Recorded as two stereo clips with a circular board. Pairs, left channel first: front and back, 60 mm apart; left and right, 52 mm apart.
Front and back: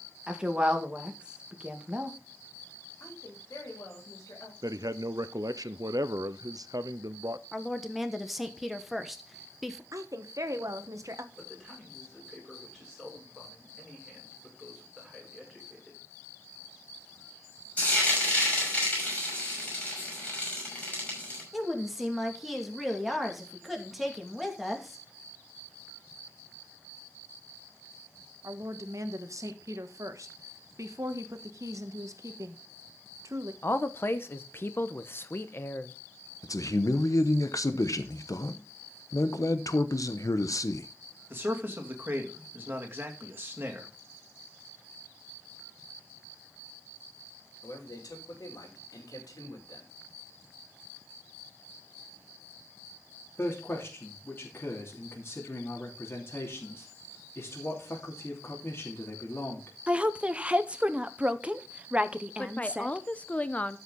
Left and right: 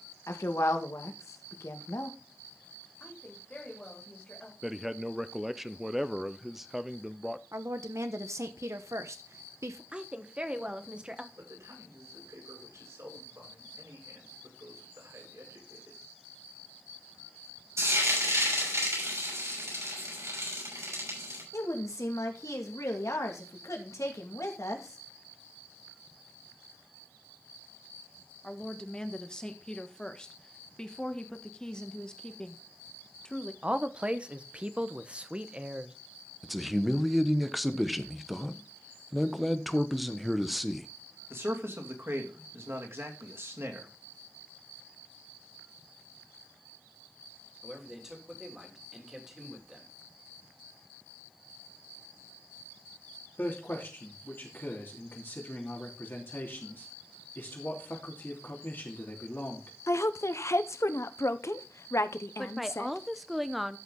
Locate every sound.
0.3 s a woman speaking: 105° left, 1.9 m
3.0 s a woman speaking: 25° left, 3 m
4.6 s a man speaking: 175° right, 0.7 m
7.5 s a woman speaking: 95° right, 1.0 m
9.9 s a woman speaking: 160° right, 1.2 m
11.3 s a man speaking: 85° right, 7 m
17.8 s frying: 65° right, 6 m
21.5 s a woman speaking: 90° left, 2.5 m
28.4 s a woman speaking: 165° left, 1.2 m
33.6 s a man speaking: 30° right, 0.8 m
36.4 s a man speaking: straight ahead, 1.0 m
41.3 s a man speaking: 125° right, 2.5 m
47.6 s a man speaking: 5° right, 3 m
53.4 s a man speaking: 45° left, 3 m
59.9 s a woman speaking: 110° left, 0.8 m
62.4 s a woman speaking: straight ahead, 0.6 m